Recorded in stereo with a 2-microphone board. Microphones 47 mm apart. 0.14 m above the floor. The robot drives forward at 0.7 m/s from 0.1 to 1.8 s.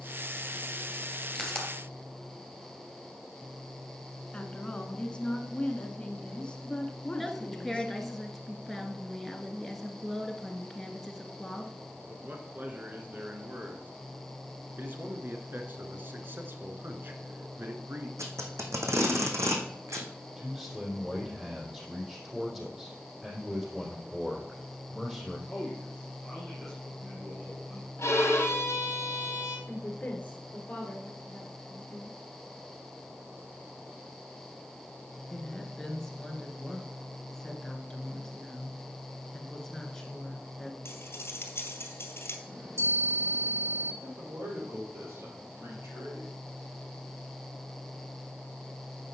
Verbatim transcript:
After all, it's not win opinions, but what Doesn't opinions. paradise deserve to be found in reality as have glowed upon the canvases of love? But what pleasure is there in words? It is one of the effects of a successful hunch that it breeds. Two slim white hands reached towards us, and with one accord, Mercer. Oh yes, finally this put him into a hole, huh? And with this, the father lifted up his heavy head. It had been splendid work, said Doctor Montanaro, and was not sure that Metallurgical business, free trade.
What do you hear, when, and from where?
1.4 s a pop: 10° left (ahead or behind), 3 m
4.3 s a woman speaking: 20° left (ahead or behind), 1.5 m
7.1 s a woman speaking: 5° left (ahead or behind), 1.7 m
12.1 s a man speaking: 40° right (ahead or behind), 1.9 m
14.8 s a man speaking: 45° right (ahead or behind), 1.6 m
18.2 s tape being pulled: 85° right, 2.0 m
20.4 s a man speaking: 5° right (ahead or behind), 3.5 m
25.5 s a man speaking: centre (ahead or behind), 3.5 m
28.0 s a violin: 65° left (ahead or behind), 1.8 m
29.7 s a woman speaking: 25° left (ahead or behind), 3 m
35.3 s a woman speaking: 10° left (ahead or behind), 1.9 m
40.9 s cutlery clinking: 55° left (ahead or behind), 1.9 m
42.5 s a chime: 75° right (ahead or behind), 6 m
44.0 s a man speaking: 65° right (ahead or behind), 4.5 m